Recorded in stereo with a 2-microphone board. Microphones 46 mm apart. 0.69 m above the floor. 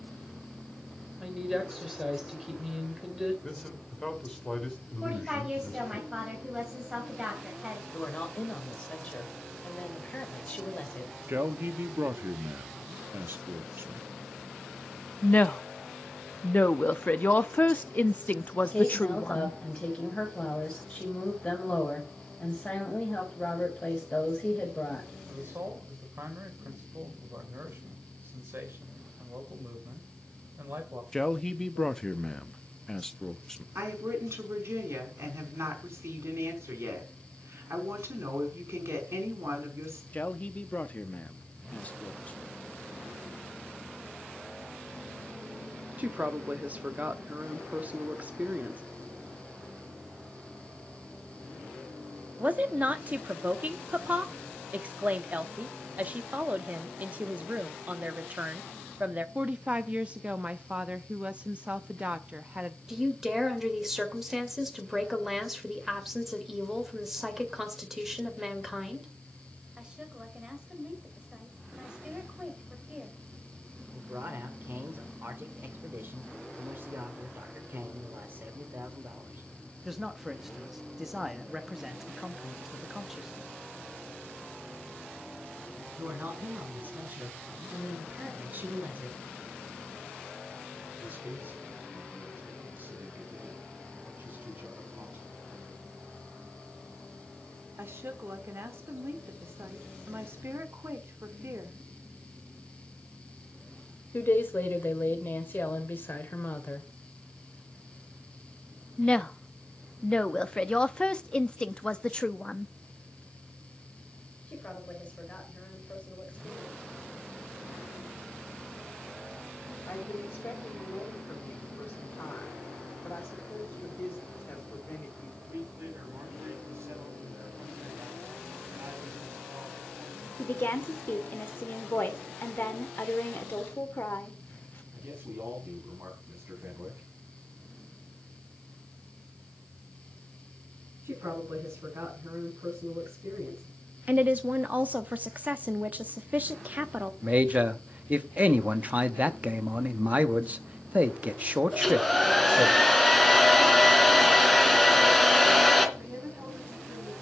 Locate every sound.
1.2 s a woman speaking: 10° right (ahead or behind), 2.5 m
3.4 s a man speaking: 15° left (ahead or behind), 3 m
5.0 s a woman speaking: 15° right (ahead or behind), 4 m
7.9 s a woman speaking: 30° left (ahead or behind), 3 m
11.3 s a man speaking: 50° right (ahead or behind), 0.9 m
15.2 s a woman speaking: 40° left (ahead or behind), 0.6 m
18.7 s a woman speaking: 25° left (ahead or behind), 4 m
25.3 s a man speaking: 60° right (ahead or behind), 3.5 m
31.1 s a man speaking: 15° left (ahead or behind), 0.7 m
33.8 s a woman speaking: 75° right (ahead or behind), 5.5 m
40.1 s a man speaking: 35° left (ahead or behind), 1.0 m
46.0 s a woman speaking: 35° right (ahead or behind), 1.4 m
52.4 s a woman speaking: 35° right (ahead or behind), 1.2 m
59.4 s a woman speaking: 25° right (ahead or behind), 0.5 m
62.9 s a woman speaking: 5° right (ahead or behind), 2 m
69.8 s a woman speaking: 20° right (ahead or behind), 4 m
73.9 s a man speaking: 50° right (ahead or behind), 2.5 m
79.8 s a man speaking: 5° right (ahead or behind), 1.2 m
86.0 s a woman speaking: 40° right (ahead or behind), 7.5 m
91.0 s a man speaking: 45° right (ahead or behind), 6 m
97.8 s a woman speaking: 60° right (ahead or behind), 2 m
104.1 s a woman speaking: 50° left (ahead or behind), 2 m
109.0 s a woman speaking: 25° left (ahead or behind), 0.7 m
114.5 s a woman speaking: 35° left (ahead or behind), 3.5 m
119.9 s a woman speaking: 50° left (ahead or behind), 3 m
125.4 s a man speaking: 70° right (ahead or behind), 5 m
130.4 s a woman speaking: 50° left (ahead or behind), 2 m
134.9 s a man speaking: 50° right (ahead or behind), 4.5 m
141.0 s a woman speaking: 75° right (ahead or behind), 6 m
144.1 s a woman speaking: 35° right (ahead or behind), 0.9 m
147.2 s a man speaking: 35° right (ahead or behind), 0.8 m
151.7 s a hair dryer: centre (ahead or behind), 2.0 m
156.0 s a woman speaking: 50° right (ahead or behind), 6 m